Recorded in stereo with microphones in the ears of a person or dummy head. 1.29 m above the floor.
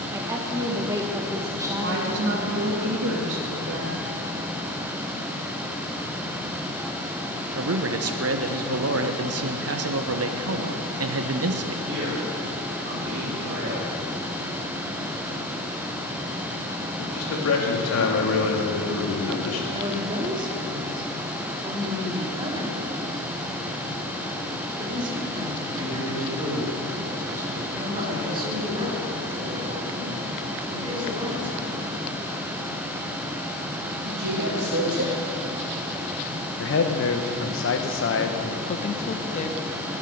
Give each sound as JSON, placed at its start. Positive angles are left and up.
{"t": 0.1, "sound": "a woman speaking", "side_deg": -15, "distance_m": 1.5}
{"t": 1.8, "sound": "a woman speaking", "side_deg": -65, "distance_m": 2.0}
{"t": 7.5, "sound": "a man speaking", "side_deg": -70, "distance_m": 0.9}
{"t": 11.9, "sound": "a man speaking", "side_deg": -45, "distance_m": 3.0}
{"t": 17.0, "sound": "a man speaking", "side_deg": 85, "distance_m": 2.5}
{"t": 19.7, "sound": "a woman speaking", "side_deg": -20, "distance_m": 2.5}
{"t": 25.8, "sound": "a man speaking", "side_deg": -10, "distance_m": 5.5}
{"t": 27.8, "sound": "a man speaking", "side_deg": -25, "distance_m": 5.0}
{"t": 34.0, "sound": "a man speaking", "side_deg": -60, "distance_m": 2.5}
{"t": 36.6, "sound": "a man speaking", "side_deg": 60, "distance_m": 1.2}
{"t": 38.7, "sound": "a woman speaking", "side_deg": 35, "distance_m": 1.0}